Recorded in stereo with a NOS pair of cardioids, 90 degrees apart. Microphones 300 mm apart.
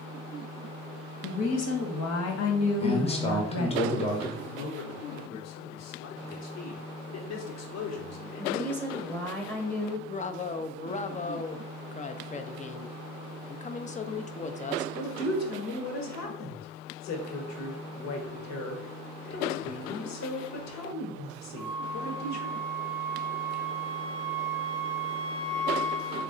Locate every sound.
1.2 s a woman speaking: 60° left, 1.5 m
2.8 s a man speaking: 20° left, 1.0 m
4.5 s a man speaking: 70° left, 1.3 m
8.4 s a woman speaking: straight ahead, 1.1 m
10.1 s a woman speaking: 25° left, 0.6 m
14.9 s a woman speaking: 65° left, 1.4 m
21.6 s a flute: 70° left, 1.8 m